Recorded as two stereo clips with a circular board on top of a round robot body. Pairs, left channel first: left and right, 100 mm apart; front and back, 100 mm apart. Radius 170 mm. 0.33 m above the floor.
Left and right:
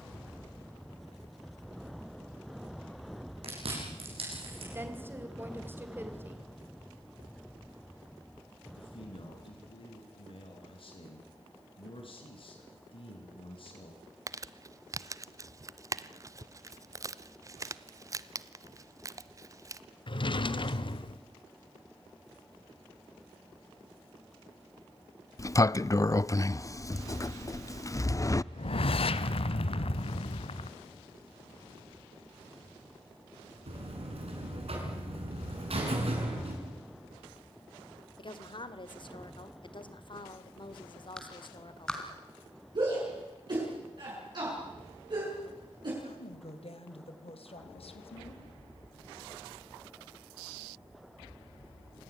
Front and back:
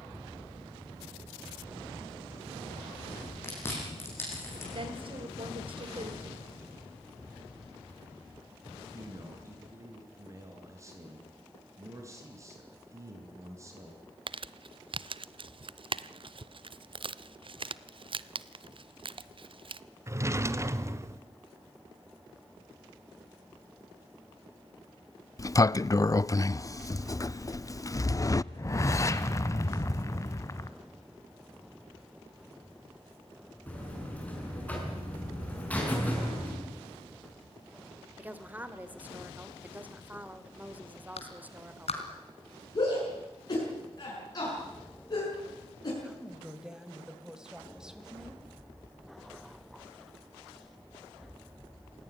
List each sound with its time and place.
3.4 s chewing: 65° right, 8 m
4.7 s a woman speaking: 155° right, 3 m
8.7 s a man speaking: 120° left, 6 m
14.3 s crumpling: 150° right, 0.7 m
20.1 s a drawer: 120° left, 1.0 m
25.4 s a sliding door: 45° left, 0.6 m
28.5 s a whoosh: 60° left, 0.7 m
33.7 s a buzzer: 75° right, 6 m
38.2 s a woman speaking: 110° left, 2 m
41.2 s a clap: 5° left, 3.5 m
42.8 s a shout: 50° right, 7 m
46.0 s a woman speaking: 95° left, 2.5 m